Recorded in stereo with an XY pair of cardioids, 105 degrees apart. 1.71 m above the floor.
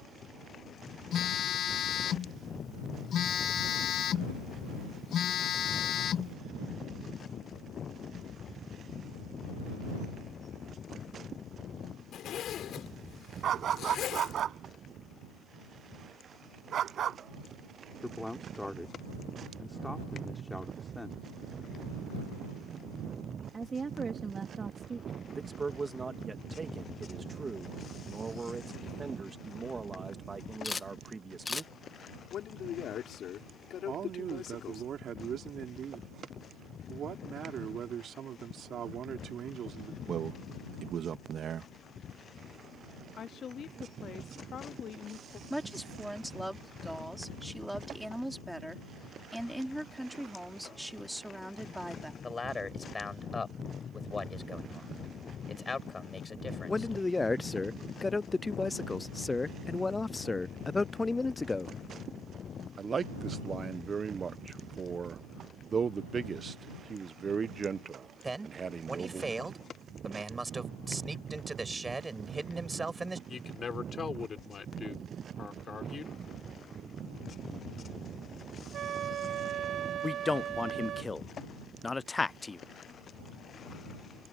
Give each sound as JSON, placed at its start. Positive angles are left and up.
{"t": 1.1, "sound": "a phone buzzing", "azimuth_deg": 70}
{"t": 12.1, "sound": "a zipper", "azimuth_deg": 70}
{"t": 13.4, "sound": "a dog barking", "azimuth_deg": -60}
{"t": 18.0, "sound": "a man speaking", "azimuth_deg": 5}
{"t": 23.5, "sound": "a woman speaking", "azimuth_deg": -35}
{"t": 25.4, "sound": "a man speaking", "azimuth_deg": -25}
{"t": 30.6, "sound": "a camera shutter", "azimuth_deg": 30}
{"t": 32.3, "sound": "a man speaking", "azimuth_deg": 65}
{"t": 33.9, "sound": "a man speaking", "azimuth_deg": -60}
{"t": 40.1, "sound": "a man speaking", "azimuth_deg": -60}
{"t": 43.2, "sound": "a woman speaking", "azimuth_deg": 55}
{"t": 45.5, "sound": "a woman speaking", "azimuth_deg": 0}
{"t": 52.2, "sound": "a man speaking", "azimuth_deg": 30}
{"t": 56.7, "sound": "a man speaking", "azimuth_deg": 20}
{"t": 62.8, "sound": "a man speaking", "azimuth_deg": -35}
{"t": 68.2, "sound": "a man speaking", "azimuth_deg": -20}
{"t": 73.3, "sound": "a man speaking", "azimuth_deg": 40}
{"t": 78.7, "sound": "a flute", "azimuth_deg": -55}
{"t": 80.0, "sound": "a man speaking", "azimuth_deg": 25}